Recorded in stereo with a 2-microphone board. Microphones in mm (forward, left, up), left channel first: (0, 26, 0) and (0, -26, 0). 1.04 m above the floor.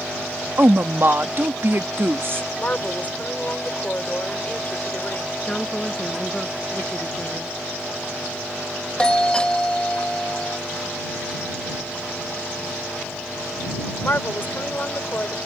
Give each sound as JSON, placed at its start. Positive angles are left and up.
{"t": 0.6, "sound": "a woman speaking", "side_deg": -50}
{"t": 2.6, "sound": "a woman speaking", "side_deg": 35}
{"t": 5.5, "sound": "a woman speaking", "side_deg": 10}
{"t": 9.0, "sound": "a doorbell", "side_deg": 15}
{"t": 14.0, "sound": "a woman speaking", "side_deg": 40}